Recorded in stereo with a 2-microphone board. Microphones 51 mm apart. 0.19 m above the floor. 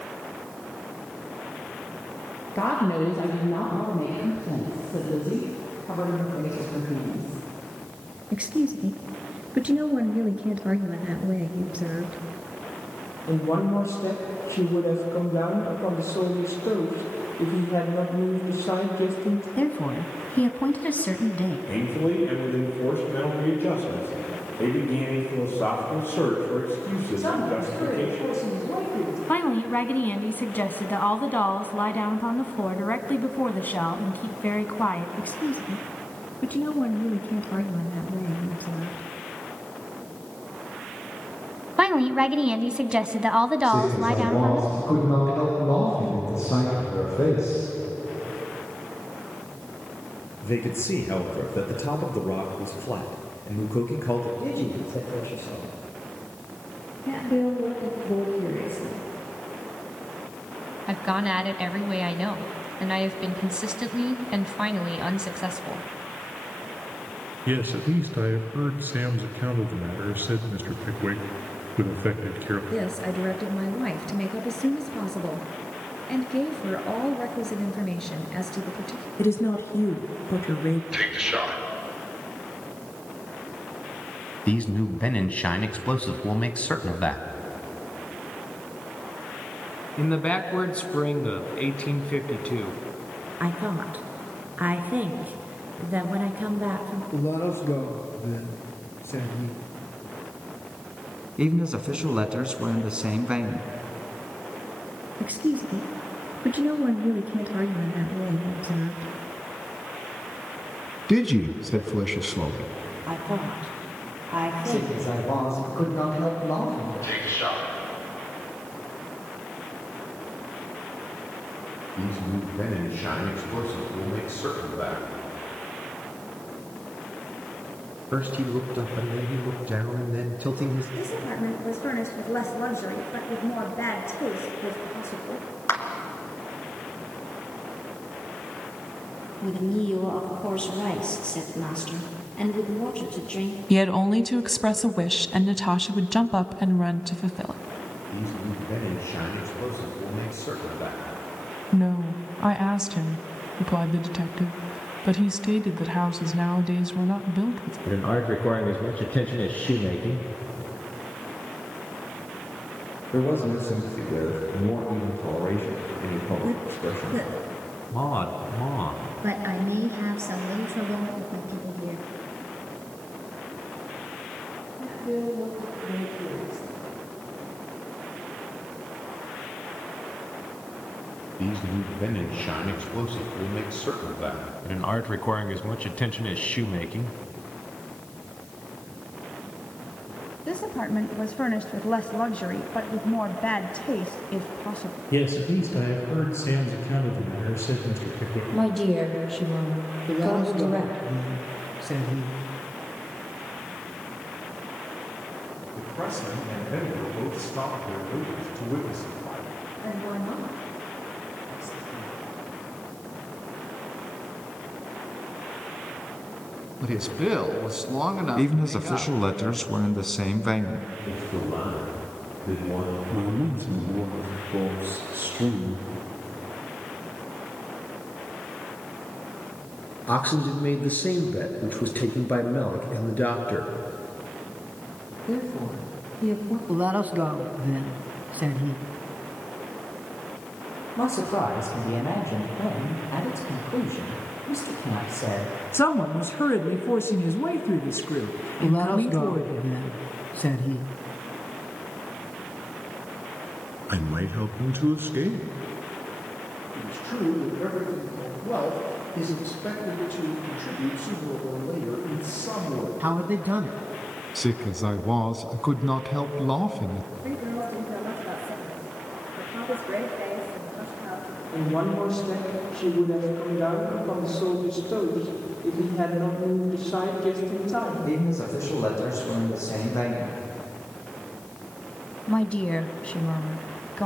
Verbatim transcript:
God knows I do not want to make complaints, said Lizzie, covering her face with her hands. Excuse me, but you know one really can't argue in that way, he observed. In one more step, she would have come down upon the soldier's toes if he had not moved aside just in time. Therefore, he appointed a certain day. Painfully and with enforced mental readjustments, they began a philosophical search for excuses and justifications. Finally, Raggedy Andy suggested that all the dolls lie down upon the floor directly before the shell and keep very quiet. Excuse me, but you know one really can't argue in that way, he observed. Finally, Raggedy Andy suggested that all the dolls lie down upon the floor. Could not help laughing at the sight of her face. They could see, however, that the top of the rock was flat, and Mukoki called it Gigi, said Percival. Aunt Bill looked at the boy curiously. I've gone at it every way I know, and I have been consistently and finally unsuccessful. Yes, at least I have heard Sam's account of the matter, said Mister Pickwick, with affected carelessness. Yes, I directed my wife to make up as soon as possible, and gave her all requisite information as to the particular... It is not you, but your rape. Take the shot. These new Ben-and-Shine explosives will make certain of that. In the backward spring of eighteen fifty-two. I thought, I think, that when I come back from... Let us go, then, said he. Even his official letters were in the same vein. Excuse me, but you know one really can't argue in that way, he observed. Did you? Said Felicia slowly. I thought. I think as I was, could not help laughing. Take a shot. These new Ben-and-Shine explosives will make certain of that. First he looked up, and then he looked down, and then tilting his... This apartment was furnished with less luxury, but with more bad taste, if possible. With a meal of coarse rice, said the master, and with water to drink. He had only to express a wish, and Natasha would jump up and run to fulfill it. These new Ben-and-Shine explosives will make certain of that. No, I asked him, replied the detective. But he stated that houses nowadays were not built with... But an art requiring as much attention as shoemaking. There was no sympathy there, nor even toleration in any public expression. Maud, Maud. But I may have some little trouble with my people here. That Bill looked very curiously. These new Ben-and-Shine explosives will make certain of that. And an art requiring as much attention as shoemaking. This apartment was furnished with less luxury, but with more bad taste, if possible. Yes, at least I have heard Sam's account of the matter, said Mister Pickwick. My dear, she murmured, God will direct, said he. The pressman and Bender both stopped their movers to witness the fire. And why not? But his bill was long enough. Even his official up. letters were in the same vein. It's the line. The one moment and more false string. Oxenden made the same bet, which was taken by Melick and the doctor. Therefore, he appointed. Let us go, then, said he. My surprise can be imagined when, at its conclusion, Mister Camp said, someone was hurriedly forcing his way through the screw and coming toward him, then, said he. I might help him to escape. It is true that everything called wealth is expected to contribute sooner or later in some way. How had they done it? Sick as I was, I could not help laughing. Three girls didn't know much about sickness. Her papa's grave face and crushed house. In one more step, she would have come down upon the soldier's toes if he had not moved aside just in time. Even his official letters were in the same vein. My dear, she murmured.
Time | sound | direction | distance
2.5 | a woman speaking | 60° left (ahead or behind) | 4 m
8.3 | a woman speaking | 25° right (ahead or behind) | 2.5 m
13.3 | a woman speaking | 80° left | 5.5 m
19.6 | a woman speaking | 30° left (ahead or behind) | 1.8 m
21.7 | a man speaking | 55° left (ahead or behind) | 8 m
27.2 | a woman speaking | 85° left | 7.5 m
29.3 | a woman speaking | 35° left (ahead or behind) | 1.7 m
35.2 | a woman speaking | 30° left (ahead or behind) | 1.8 m
41.8 | a woman speaking | 20° right (ahead or behind) | 1.3 m
43.6 | a man speaking | 80° left | 8.5 m
50.4 | a man speaking | 60° left (ahead or behind) | 4 m
54.4 | a man speaking | 65° left (ahead or behind) | 7.5 m
57.1 | a woman speaking | 40° left (ahead or behind) | 3.5 m
60.9 | a woman speaking | 20° right (ahead or behind) | 1.6 m
67.5 | a man speaking | 40° right (ahead or behind) | 2.5 m
72.7 | a woman speaking | 10° left (ahead or behind) | 2.5 m
79.2 | a woman speaking | 65° left (ahead or behind) | 2.5 m
80.9 | a man speaking | 10° right (ahead or behind) | 2.5 m
84.5 | a man speaking | 25° left (ahead or behind) | 1.4 m
90.0 | a man speaking | 25° left (ahead or behind) | 2.0 m
93.4 | a woman speaking | 35° right (ahead or behind) | 2.5 m
97.1 | a man speaking | 60° left (ahead or behind) | 3 m
101.4 | a man speaking | 20° right (ahead or behind) | 1.7 m
105.2 | a woman speaking | 35° right (ahead or behind) | 3 m
111.1 | a man speaking | centre (ahead or behind) | 1.6 m
113.1 | a woman speaking | 30° right (ahead or behind) | 6 m
114.7 | a man speaking | 85° left | 9 m
117.0 | a man speaking | 75° left (ahead or behind) | 7 m
122.0 | a man speaking | 45° left (ahead or behind) | 9.5 m
128.1 | a man speaking | 30° right (ahead or behind) | 1.8 m
131.0 | a woman speaking | 65° left (ahead or behind) | 3.5 m
135.7 | a clap | 55° left (ahead or behind) | 2.5 m
139.4 | a woman speaking | 20° left (ahead or behind) | 4.5 m
143.7 | a woman speaking | 5° left (ahead or behind) | 1.0 m
148.1 | a man speaking | 75° left (ahead or behind) | 6 m
151.7 | a woman speaking | 15° right (ahead or behind) | 1.1 m
157.9 | a man speaking | 30° left (ahead or behind) | 2 m
163.1 | a man speaking | 50° left (ahead or behind) | 4.5 m
166.4 | a woman speaking | 60° right (ahead or behind) | 3 m
167.9 | a man speaking | 45° left (ahead or behind) | 2.5 m
169.2 | a woman speaking | 60° right (ahead or behind) | 3 m
174.8 | a woman speaking | 5° left (ahead or behind) | 5.5 m
181.4 | a man speaking | 25° left (ahead or behind) | 4 m
184.7 | a man speaking | 25° left (ahead or behind) | 1.1 m
190.5 | a woman speaking | 25° left (ahead or behind) | 1.0 m
195.1 | a man speaking | 65° left (ahead or behind) | 4 m
198.5 | a woman speaking | 5° left (ahead or behind) | 5 m
200.1 | a man speaking | 5° right (ahead or behind) | 3.5 m
205.8 | a man speaking | 35° left (ahead or behind) | 9.5 m
209.8 | a woman speaking | 70° left (ahead or behind) | 6 m
216.8 | a man speaking | 10° right (ahead or behind) | 2.0 m
218.4 | a man speaking | 5° left (ahead or behind) | 1.6 m
221.1 | a man speaking | 30° left (ahead or behind) | 8 m
223.1 | a man speaking | 50° right (ahead or behind) | 5 m
230.1 | a man speaking | 35° left (ahead or behind) | 3.5 m
235.3 | a woman speaking | 25° left (ahead or behind) | 8.5 m
236.7 | a man speaking | 35° right (ahead or behind) | 1.5 m
241.0 | a man speaking | 80° left | 5.5 m
245.7 | a woman speaking | 55° left (ahead or behind) | 1.8 m
248.6 | a man speaking | 35° left (ahead or behind) | 1.1 m
253.9 | a man speaking | 50° right (ahead or behind) | 1.9 m
256.8 | a man speaking | 40° left (ahead or behind) | 7 m
263.0 | a man speaking | 40° right (ahead or behind) | 1.2 m
264.4 | a man speaking | 5° right (ahead or behind) | 1.5 m
267.2 | a woman speaking | 50° right (ahead or behind) | 4 m
271.5 | a woman speaking | 15° left (ahead or behind) | 8 m
278.0 | a man speaking | 80° left | 9 m
282.3 | a woman speaking | 20° left (ahead or behind) | 1.2 m